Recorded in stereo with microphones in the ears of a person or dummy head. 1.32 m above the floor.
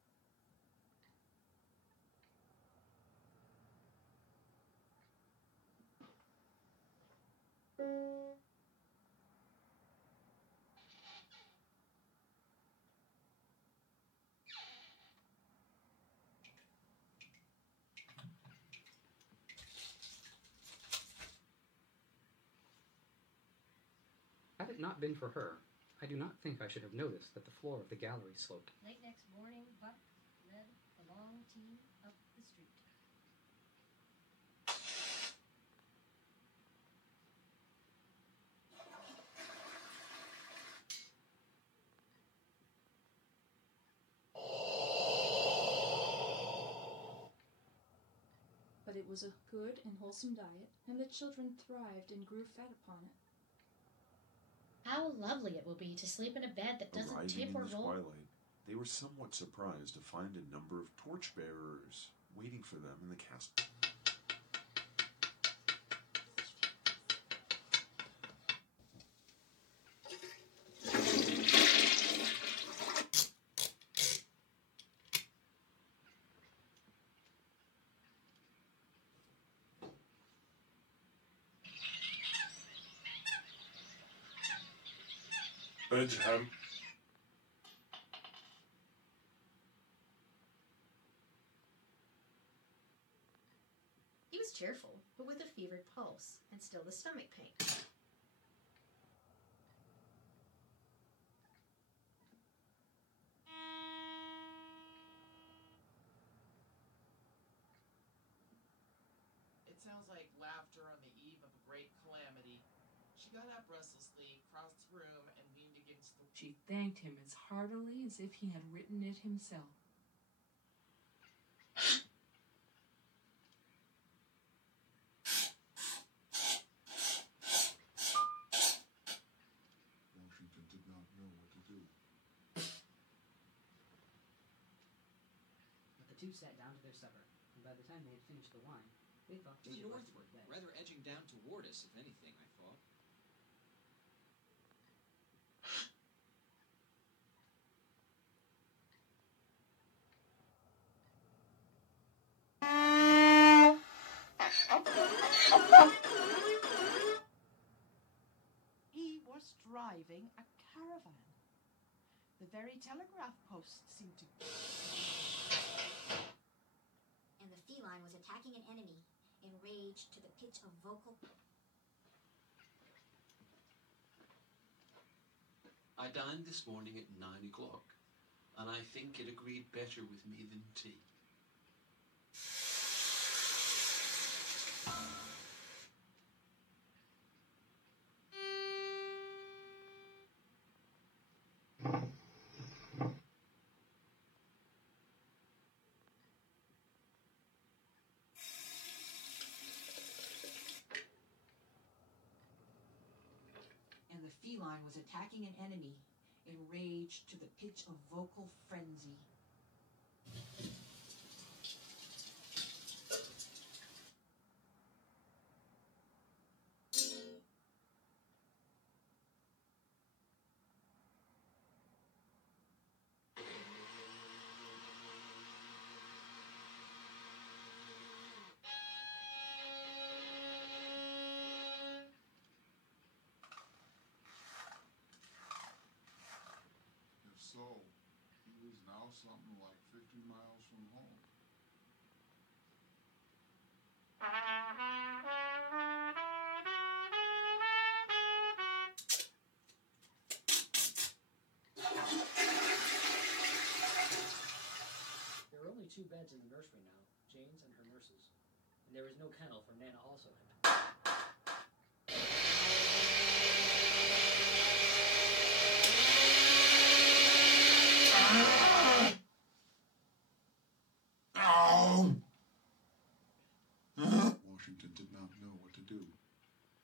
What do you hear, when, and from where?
6.0 s footsteps: 55° right (ahead or behind), 2.5 m
7.8 s a piano: 55° right (ahead or behind), 1.4 m
10.8 s a squeak: 60° right (ahead or behind), 4 m
16.4 s dripping: 70° right (ahead or behind), 3.5 m
19.6 s sawing: 75° right (ahead or behind), 3 m
24.6 s a man speaking: 10° right (ahead or behind), 1.0 m
28.8 s a woman speaking: 40° right (ahead or behind), 4 m
34.7 s a crack: 45° right (ahead or behind), 2.5 m
38.7 s a toilet flushing: 10° right (ahead or behind), 1.0 m
40.9 s cutlery clinking: 55° right (ahead or behind), 1.2 m
44.4 s breathing: 5° right (ahead or behind), 1.0 m
48.9 s a woman speaking: 30° right (ahead or behind), 2.5 m
54.9 s a woman speaking: 40° right (ahead or behind), 1.1 m
56.9 s a man speaking: 60° right (ahead or behind), 0.8 m
63.6 s ticking: 25° left (ahead or behind), 0.7 m
68.8 s a toilet flushing: 50° left (ahead or behind), 0.5 m
73.1 s tape being pulled: 65° left (ahead or behind), 0.8 m
79.1 s a doorbell: 35° right (ahead or behind), 2.5 m
81.6 s a bird: 50° right (ahead or behind), 4 m
85.9 s hammering: 65° right (ahead or behind), 1.9 m
87.6 s a dropped coin: 15° right (ahead or behind), 1.6 m
94.3 s a woman speaking: 75° right (ahead or behind), 1.5 m
97.6 s a gunshot: 20° right (ahead or behind), 2 m
103.5 s a violin: 15° right (ahead or behind), 1.8 m
109.7 s a woman speaking: 70° right (ahead or behind), 1.6 m
116.3 s a woman speaking: 45° right (ahead or behind), 3 m
121.8 s a gasp: 10° left (ahead or behind), 1.1 m
125.2 s writing: 85° right, 2 m
128.1 s a piano: 50° right (ahead or behind), 2.5 m
130.1 s a man speaking: 80° right, 2.5 m
132.6 s a snare drum: 45° right (ahead or behind), 1.7 m
136.0 s a man speaking: 25° right (ahead or behind), 2.0 m
139.6 s a man speaking: 65° right (ahead or behind), 1.4 m
145.6 s a gasp: 15° right (ahead or behind), 0.8 m
152.6 s a shout: 45° left (ahead or behind), 0.6 m
154.9 s an alarm: 45° left (ahead or behind), 0.7 m
158.9 s a woman speaking: 5° right (ahead or behind), 1.0 m
164.4 s a sliding door: 35° right (ahead or behind), 3 m
167.4 s a woman speaking: 75° right (ahead or behind), 3 m
171.2 s footsteps: 55° right (ahead or behind), 2.5 m; by 175.9 s 60° right (ahead or behind), 4.5 m
176.0 s a man speaking: 55° right (ahead or behind), 2.5 m
182.3 s frying: 70° right (ahead or behind), 3 m
184.9 s a thud: 40° right (ahead or behind), 1.6 m
188.3 s a violin: 50° left (ahead or behind), 0.7 m
191.8 s a crack: 15° right (ahead or behind), 0.9 m
198.3 s a running tap: 35° left (ahead or behind), 0.7 m
200.9 s a clunk: 50° right (ahead or behind), 0.7 m
204.1 s a woman speaking: 75° right (ahead or behind), 2.5 m
210.2 s running footsteps: 25° right (ahead or behind), 1.8 m; by 214.1 s 55° right (ahead or behind), 3.5 m
213.1 s a cowbell: 65° right (ahead or behind), 0.8 m
216.9 s a clunk: 50° left (ahead or behind), 0.9 m
223.4 s a blender: 15° left (ahead or behind), 1.1 m
228.6 s a violin: 65° right (ahead or behind), 3 m
233.4 s a zipper: 25° right (ahead or behind), 1.4 m
237.2 s a man speaking: 75° right (ahead or behind), 2.0 m
244.2 s a trumpet: 45° right (ahead or behind), 2.5 m
249.0 s tape being pulled: 40° right (ahead or behind), 3.5 m
251.8 s a toilet flushing: 60° right (ahead or behind), 3 m
255.5 s a man speaking: 45° right (ahead or behind), 3 m
260.6 s a clap: 60° right (ahead or behind), 1.1 m
262.1 s a blender: 25° right (ahead or behind), 1.7 m
268.1 s a shout: 65° right (ahead or behind), 1.3 m
274.4 s a man speaking: 45° right (ahead or behind), 1.4 m